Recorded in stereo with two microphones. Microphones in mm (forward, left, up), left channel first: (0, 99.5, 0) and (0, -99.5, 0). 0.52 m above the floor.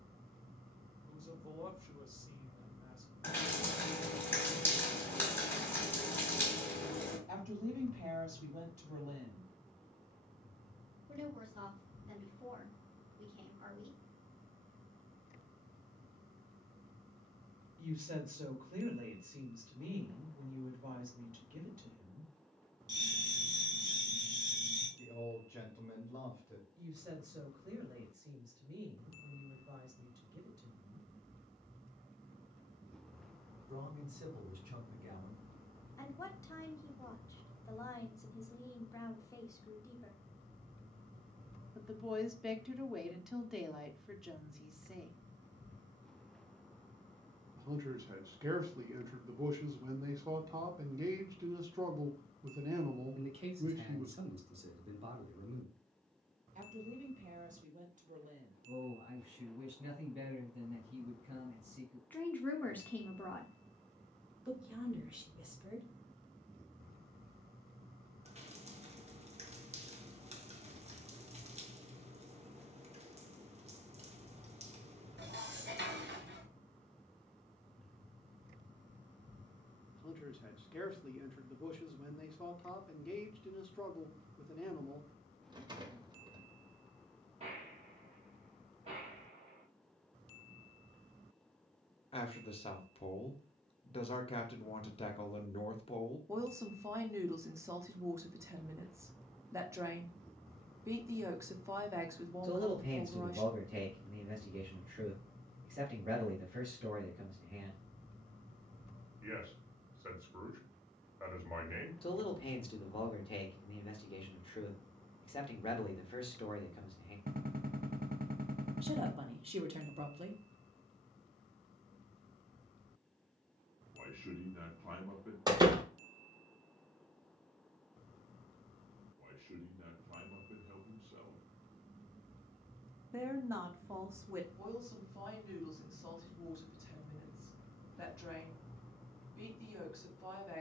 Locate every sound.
1.1 s a man speaking: 15° right (ahead or behind), 1.6 m
3.2 s dripping: 10° left (ahead or behind), 1.6 m
7.3 s a woman speaking: 40° right (ahead or behind), 2.5 m
11.1 s a woman speaking: 25° right (ahead or behind), 1.4 m
17.8 s a woman speaking: 45° right (ahead or behind), 2 m
22.9 s a bell: 20° right (ahead or behind), 1.7 m
25.0 s a man speaking: 15° left (ahead or behind), 1.2 m
26.8 s a woman speaking: 20° right (ahead or behind), 1.8 m
33.7 s a man speaking: 45° right (ahead or behind), 2.5 m
36.0 s a woman speaking: 15° left (ahead or behind), 0.9 m
41.8 s a woman speaking: centre (ahead or behind), 0.7 m
47.6 s a man speaking: 15° right (ahead or behind), 0.9 m
53.1 s a man speaking: 30° right (ahead or behind), 1.3 m
56.5 s a woman speaking: 40° right (ahead or behind), 1.2 m
58.6 s a man speaking: 35° right (ahead or behind), 2.5 m
62.1 s a woman speaking: 10° left (ahead or behind), 0.8 m
64.5 s a woman speaking: 5° right (ahead or behind), 1.8 m
68.2 s dripping: 35° right (ahead or behind), 0.8 m
75.2 s dishes clattering: 65° right (ahead or behind), 0.7 m
79.9 s a man speaking: 5° left (ahead or behind), 0.8 m
85.5 s a rattle: 25° right (ahead or behind), 0.7 m
87.4 s a gunshot: 30° right (ahead or behind), 2 m
92.1 s a man speaking: 30° left (ahead or behind), 0.8 m
96.3 s a woman speaking: 15° right (ahead or behind), 0.7 m
102.4 s a man speaking: 40° right (ahead or behind), 1.3 m
109.2 s a man speaking: 10° right (ahead or behind), 1.9 m
112.0 s a man speaking: 30° left (ahead or behind), 1.0 m
117.3 s a gunshot: 50° right (ahead or behind), 0.5 m
118.8 s a woman speaking: 30° right (ahead or behind), 0.9 m
123.9 s a man speaking: 5° right (ahead or behind), 1.3 m
125.5 s a door slam: 20° right (ahead or behind), 0.7 m
129.2 s a man speaking: 30° right (ahead or behind), 1.2 m
133.1 s a woman speaking: 10° right (ahead or behind), 0.7 m
134.6 s a woman speaking: 10° right (ahead or behind), 1.9 m